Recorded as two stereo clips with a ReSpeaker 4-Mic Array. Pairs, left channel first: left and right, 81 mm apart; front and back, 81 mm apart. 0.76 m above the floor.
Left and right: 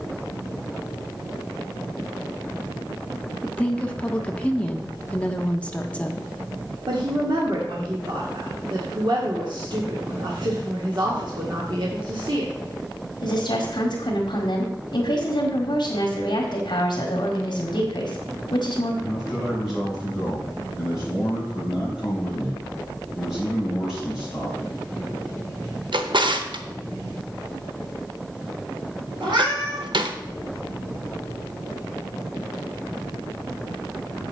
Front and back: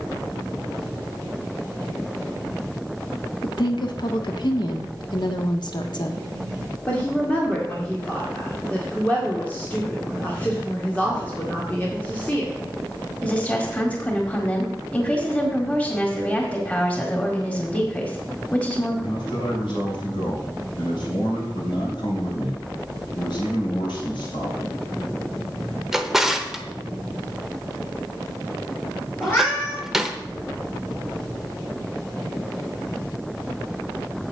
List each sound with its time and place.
3.4 s a woman speaking: 15° left, 1.2 m
6.9 s a woman speaking: 70° right, 1.7 m
13.2 s a woman speaking: 75° left, 1.8 m
19.0 s a man speaking: 5° right, 3.5 m
25.9 s a drawer: 95° right, 0.8 m
29.2 s a cat meowing: 65° right, 5 m